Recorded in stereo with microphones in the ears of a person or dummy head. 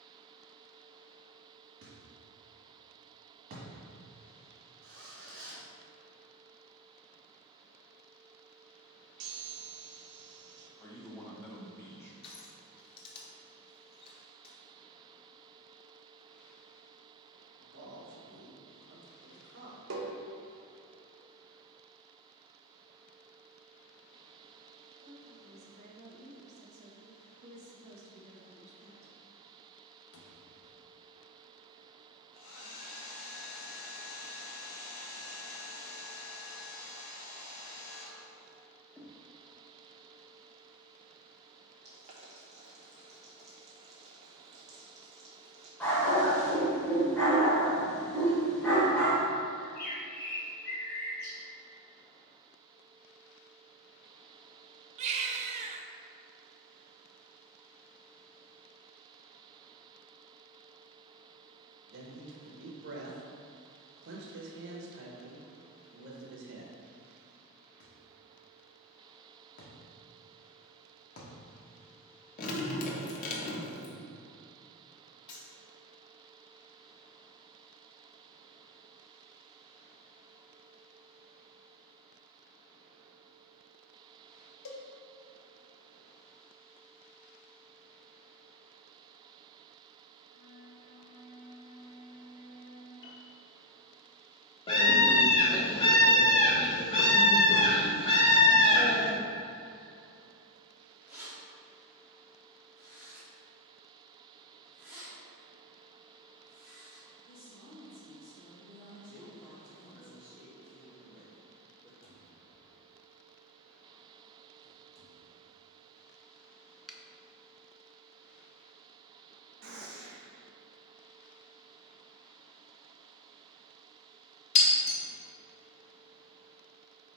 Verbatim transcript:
Are you the one I met on the beach? Balls, I'm cop. Who is supposed to be there for this one? Then he took a deep breath, clenched his hands tightly, and lifted his head.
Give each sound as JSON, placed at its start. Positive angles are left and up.
{"t": 1.8, "sound": "a thud", "side_deg": -40, "distance_m": 1.7}
{"t": 4.8, "sound": "a zipper", "side_deg": -70, "distance_m": 1.9}
{"t": 9.2, "sound": "a chime", "side_deg": -65, "distance_m": 1.1}
{"t": 10.8, "sound": "a man speaking", "side_deg": 5, "distance_m": 1.0}
{"t": 12.2, "sound": "crushing", "side_deg": 35, "distance_m": 1.2}
{"t": 17.6, "sound": "a man speaking", "side_deg": -60, "distance_m": 1.4}
{"t": 19.9, "sound": "tapping", "side_deg": -75, "distance_m": 1.1}
{"t": 25.0, "sound": "a woman speaking", "side_deg": -40, "distance_m": 0.9}
{"t": 30.1, "sound": "a cupboard door", "side_deg": 65, "distance_m": 0.7}
{"t": 32.3, "sound": "a hair dryer", "side_deg": 70, "distance_m": 1.2}
{"t": 39.0, "sound": "knocking", "side_deg": 15, "distance_m": 0.7}
{"t": 41.8, "sound": "boiling", "side_deg": -35, "distance_m": 0.9}
{"t": 45.8, "sound": "a dog barking", "side_deg": 10, "distance_m": 1.6}
{"t": 49.6, "sound": "a bird", "side_deg": 45, "distance_m": 1.6}
{"t": 55.0, "sound": "a baby crying", "side_deg": -35, "distance_m": 0.5}
{"t": 61.9, "sound": "a man speaking", "side_deg": -60, "distance_m": 0.9}
{"t": 67.8, "sound": "a thud", "side_deg": 45, "distance_m": 1.1}
{"t": 72.4, "sound": "dripping", "side_deg": 50, "distance_m": 1.1}
{"t": 75.3, "sound": "a dropped coin", "side_deg": 30, "distance_m": 1.7}
{"t": 84.7, "sound": "a cowbell", "side_deg": 70, "distance_m": 0.8}
{"t": 90.2, "sound": "a flute", "side_deg": 30, "distance_m": 0.6}
{"t": 93.0, "sound": "a piano", "side_deg": 30, "distance_m": 1.0}
{"t": 94.7, "sound": "a scream", "side_deg": 25, "distance_m": 0.9}
{"t": 101.1, "sound": "keys jangling", "side_deg": -10, "distance_m": 1.4}
{"t": 107.3, "sound": "a woman speaking", "side_deg": 40, "distance_m": 1.6}
{"t": 109.1, "sound": "a man speaking", "side_deg": 10, "distance_m": 0.9}
{"t": 112.0, "sound": "a cupboard door", "side_deg": 80, "distance_m": 1.4}
{"t": 116.9, "sound": "a finger snap", "side_deg": 5, "distance_m": 0.5}
{"t": 119.6, "sound": "a gunshot", "side_deg": -75, "distance_m": 1.9}
{"t": 124.5, "sound": "breaking glass", "side_deg": 40, "distance_m": 1.2}